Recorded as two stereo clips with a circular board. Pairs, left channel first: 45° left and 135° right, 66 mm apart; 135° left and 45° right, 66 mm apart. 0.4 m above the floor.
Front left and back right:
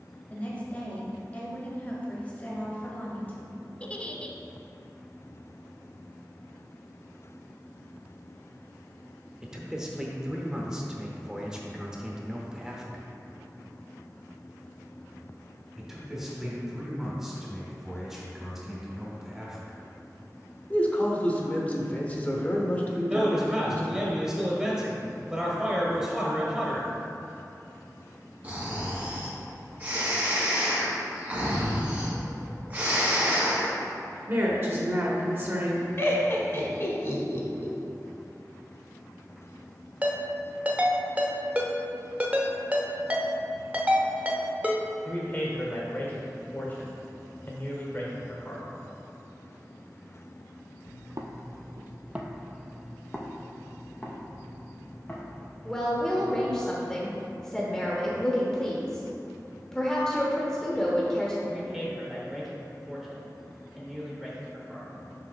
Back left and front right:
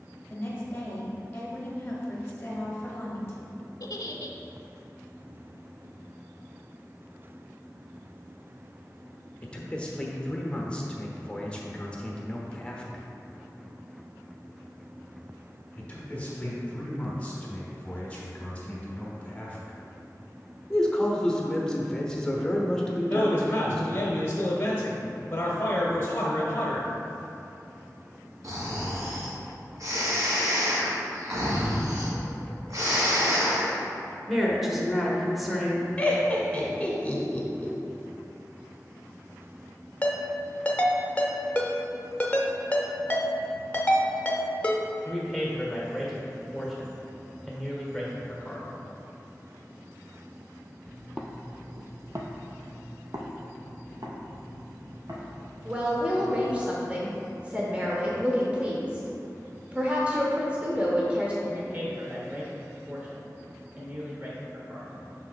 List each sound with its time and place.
0.3 s a woman speaking: 80° left, 1.1 m
3.8 s a giggle: 115° left, 0.6 m
9.4 s a man speaking: 170° left, 0.8 m
15.8 s a man speaking: 150° left, 1.3 m
20.7 s a man speaking: 70° left, 0.9 m
23.1 s a man speaking: 155° left, 0.9 m
28.4 s snoring: 75° right, 1.7 m
34.3 s a woman speaking: 130° right, 1.2 m
36.0 s laughter: 75° left, 1.3 m
40.0 s a ringtone: straight behind, 0.7 m
45.0 s a man speaking: 50° left, 1.4 m
50.9 s footsteps: 145° right, 0.8 m; by 56.6 s 20° right, 3 m
55.6 s a woman speaking: 20° right, 0.8 m
61.5 s a man speaking: 50° right, 1.0 m